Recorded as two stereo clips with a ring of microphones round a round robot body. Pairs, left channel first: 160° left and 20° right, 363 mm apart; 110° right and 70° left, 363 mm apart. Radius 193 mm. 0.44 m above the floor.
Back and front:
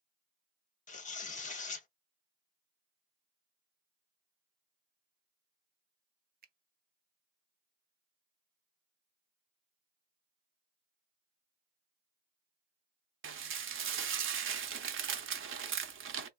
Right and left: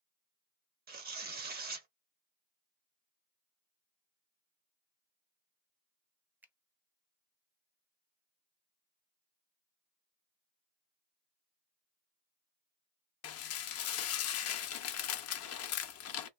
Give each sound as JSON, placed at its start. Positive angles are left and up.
{"t": 0.9, "sound": "tearing paper", "azimuth_deg": 105, "distance_m": 1.1}
{"t": 6.4, "sound": "a finger snap", "azimuth_deg": -10, "distance_m": 0.5}
{"t": 13.2, "sound": "dishes clattering", "azimuth_deg": -75, "distance_m": 0.6}